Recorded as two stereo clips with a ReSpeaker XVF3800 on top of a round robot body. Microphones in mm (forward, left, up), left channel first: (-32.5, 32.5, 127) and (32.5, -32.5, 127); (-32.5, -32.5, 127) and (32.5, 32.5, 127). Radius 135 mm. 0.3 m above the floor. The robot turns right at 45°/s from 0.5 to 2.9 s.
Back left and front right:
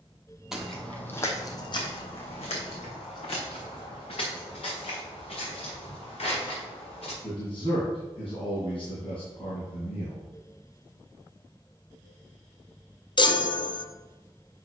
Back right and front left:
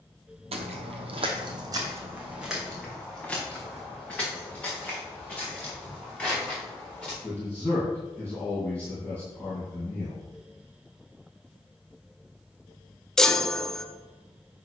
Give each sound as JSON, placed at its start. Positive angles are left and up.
{"t": 0.5, "sound": "footsteps", "azimuth_deg": 40, "distance_m": 0.6}
{"t": 7.2, "sound": "a man speaking", "azimuth_deg": 150, "distance_m": 3.0}
{"t": 13.2, "sound": "a chime", "azimuth_deg": 140, "distance_m": 0.7}